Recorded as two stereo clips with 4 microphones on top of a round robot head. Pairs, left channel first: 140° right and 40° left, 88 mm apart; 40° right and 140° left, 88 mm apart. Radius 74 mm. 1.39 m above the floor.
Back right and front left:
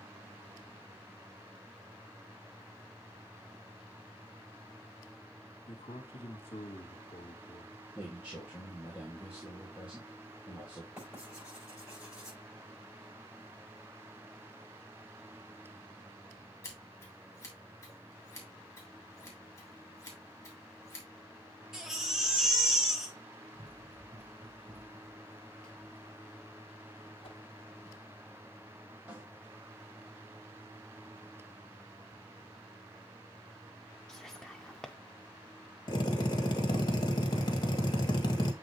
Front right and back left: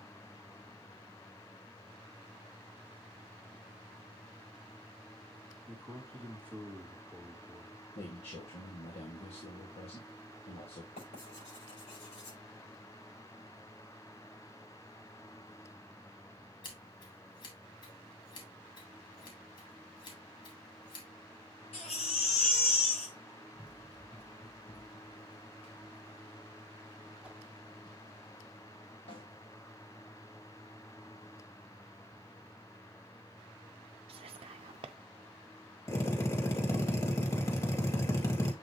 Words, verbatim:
Recorded in full. Leaving children and Madame Goosler were present, and also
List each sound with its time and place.
5.7 s a man speaking: 115° right, 1.5 m
8.0 s a man speaking: 35° right, 2.5 m
11.0 s writing: 40° right, 6.5 m
16.6 s scissors: 75° right, 3 m
21.7 s a baby crying: 45° right, 1.0 m
23.5 s running footsteps: 70° left, 1.5 m; by 28.0 s 75° right, 3.5 m
27.2 s a whoosh: 145° right, 1.0 m
29.1 s a snare drum: 35° right, 5.5 m
34.1 s whispering: 140° left, 0.5 m
35.9 s a drill: 100° right, 1.7 m